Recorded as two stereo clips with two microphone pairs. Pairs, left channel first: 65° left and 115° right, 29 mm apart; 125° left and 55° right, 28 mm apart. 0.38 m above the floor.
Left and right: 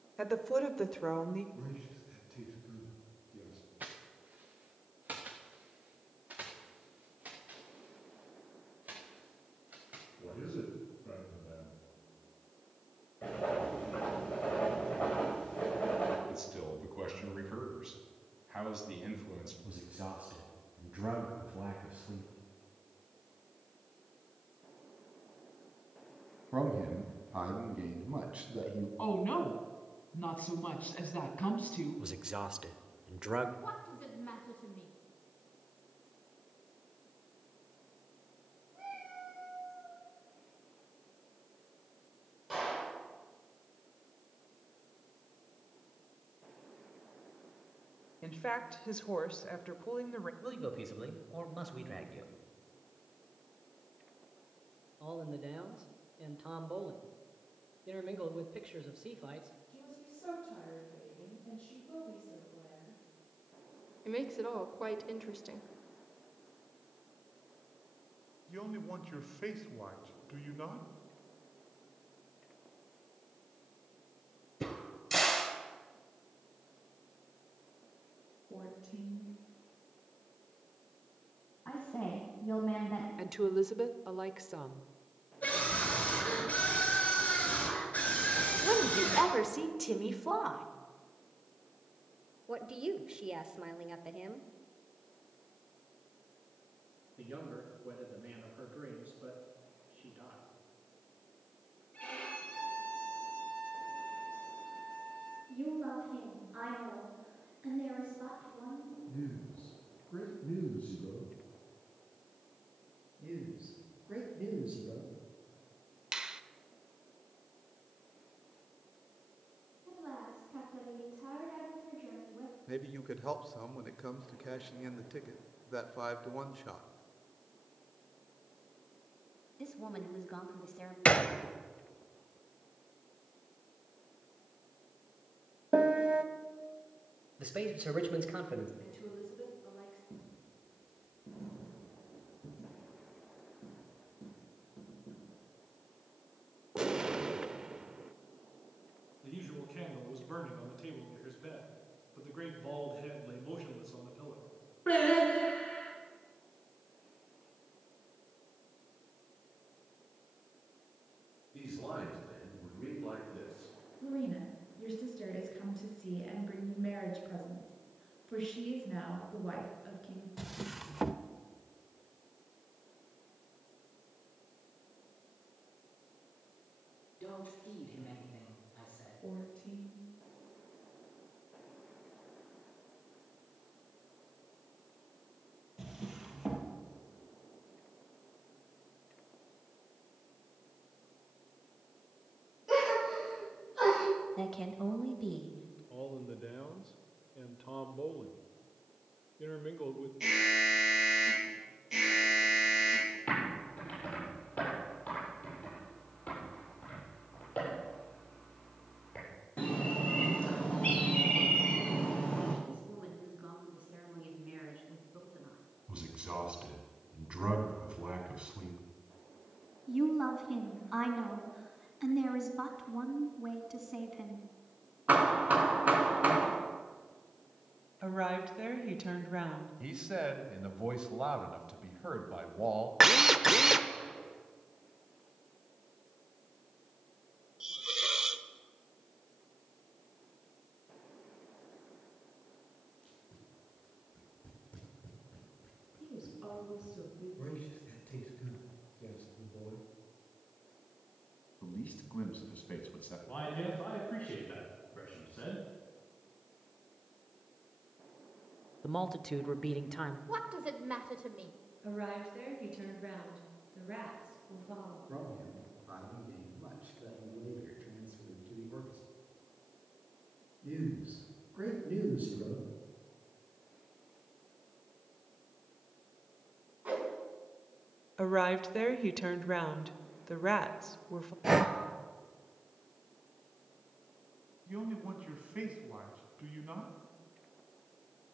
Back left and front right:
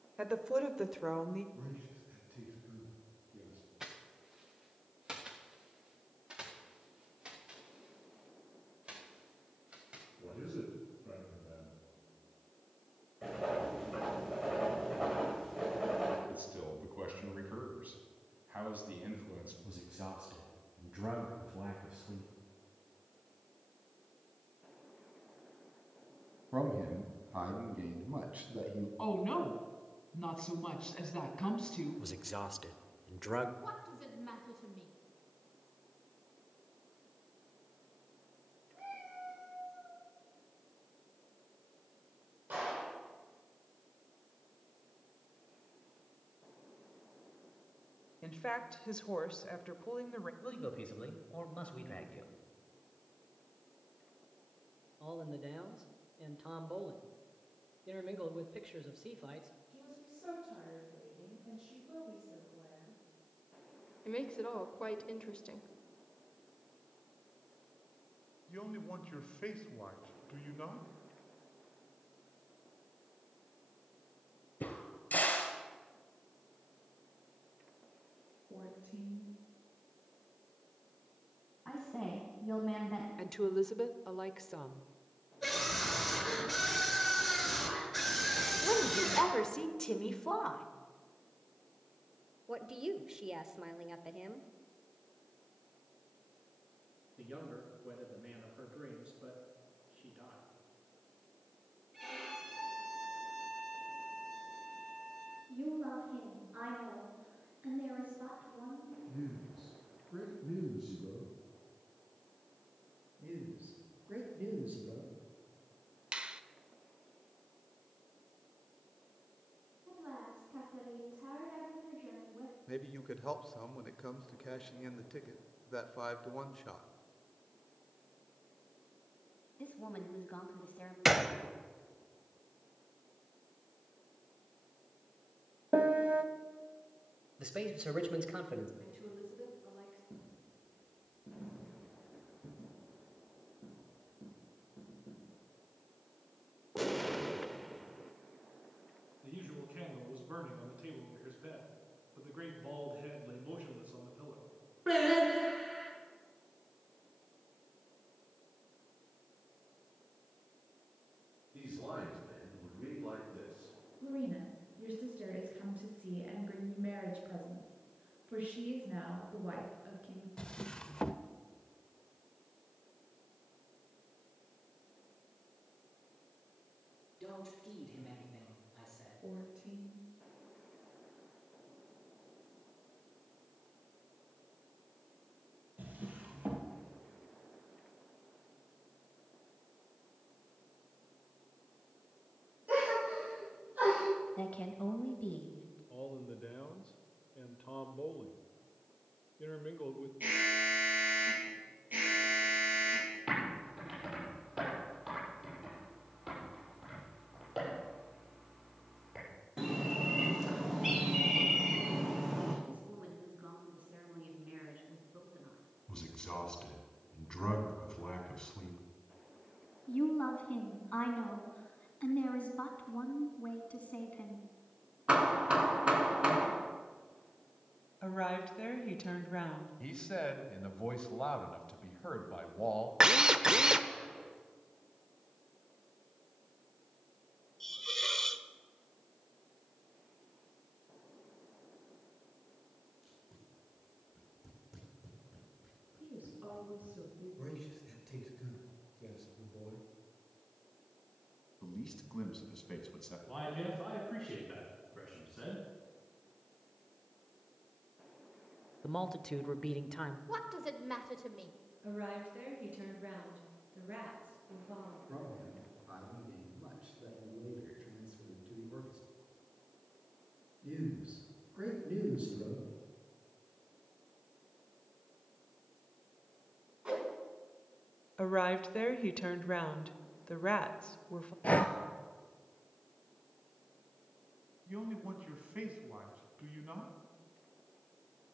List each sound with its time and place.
0.2 s a woman speaking: 15° right, 1.2 m; by 1.4 s 65° left, 1.0 m
1.5 s a man speaking: 45° right, 5.5 m
3.8 s footsteps: 120° right, 3 m; by 10.1 s 95° right, 7 m
10.2 s a man speaking: 5° right, 8 m
13.2 s writing: 30° left, 7.5 m
16.3 s a man speaking: 50° right, 3.5 m
19.6 s a man speaking: 90° right, 2.5 m
26.5 s a man speaking: 80° right, 2.5 m
29.0 s a woman speaking: 70° left, 3 m
32.0 s a man speaking: 155° right, 0.9 m
33.6 s a woman speaking: 35° left, 3.5 m
38.7 s a cat meowing: 65° right, 7 m
42.5 s a clap: 35° right, 10 m
48.2 s a woman speaking: 90° left, 1.1 m
50.4 s a man speaking: 150° left, 2 m
55.0 s a man speaking: 100° right, 1.1 m
59.7 s a woman speaking: 10° left, 10 m
64.0 s a woman speaking: 145° left, 1.1 m
68.5 s a man speaking: 140° left, 1.5 m
74.6 s a crack: 140° left, 3 m
78.5 s a woman speaking: 45° right, 5.5 m
81.7 s a woman speaking: 45° left, 3 m
83.2 s a woman speaking: 170° left, 0.8 m
85.4 s a scream: 40° left, 5 m
88.6 s a woman speaking: 150° left, 1.3 m
92.5 s a woman speaking: 100° right, 1.0 m
97.2 s a man speaking: 100° right, 5 m
101.9 s a violin: 25° left, 5.5 m
105.5 s a woman speaking: 75° right, 6.5 m
109.1 s a man speaking: 25° left, 3.5 m
113.2 s a man speaking: 70° right, 6 m
116.1 s a finger snap: 70° right, 0.7 m
119.9 s a woman speaking: 65° right, 4 m
122.7 s a man speaking: 140° left, 1.0 m
129.6 s a woman speaking: 125° left, 2 m
131.1 s a gunshot: 30° left, 0.8 m
135.7 s a piano: 75° right, 1.0 m
137.4 s a man speaking: 95° right, 1.9 m
138.8 s a woman speaking: 10° right, 5.5 m
140.1 s a dropped coin: 40° right, 5 m
146.8 s an explosion: 155° right, 0.5 m
149.2 s a man speaking: 25° right, 4.5 m
154.9 s singing: 25° left, 4 m
161.5 s a man speaking: 20° right, 9.5 m
164.0 s a woman speaking: 20° right, 5 m
170.4 s a drawer: 155° left, 0.7 m
177.2 s a man speaking: 35° left, 5 m
179.2 s a woman speaking: straight ahead, 9 m
185.8 s a drawer: 45° right, 3 m
192.7 s a gasp: 35° right, 9.5 m
194.4 s a woman speaking: 135° left, 2.5 m
195.9 s a man speaking: 120° left, 1.0 m
200.2 s an alarm: 45° right, 7.5 m
203.3 s typing on a keyboard: 25° left, 9 m
209.6 s a bird: 20° left, 4 m
212.7 s a woman speaking: 80° right, 4.5 m
215.9 s a man speaking: 165° right, 3 m
219.9 s a woman speaking: 160° left, 3 m
225.1 s hammering: 100° right, 3 m
228.0 s a woman speaking: 175° right, 2.5 m
229.8 s a man speaking: 175° right, 1.7 m
233.0 s a drill: 55° right, 0.7 m
237.6 s a hiss: 175° right, 0.8 m
243.0 s tape being pulled: 25° left, 8.5 m
246.0 s a woman speaking: 55° right, 4.5 m
247.4 s a man speaking: 35° left, 6 m
251.6 s a man speaking: 55° left, 2.5 m
253.3 s a man speaking: 30° left, 4 m
258.8 s a man speaking: 100° left, 0.8 m
260.3 s a woman speaking: 125° right, 1.4 m
261.8 s a woman speaking: 65° right, 5.5 m
265.1 s a man speaking: 100° right, 5.5 m
270.6 s a man speaking: 95° right, 5.5 m
276.9 s a whoosh: 105° right, 4 m
278.2 s a woman speaking: 130° left, 1.0 m
281.4 s breathing: 165° left, 1.1 m
284.7 s a man speaking: 80° right, 3 m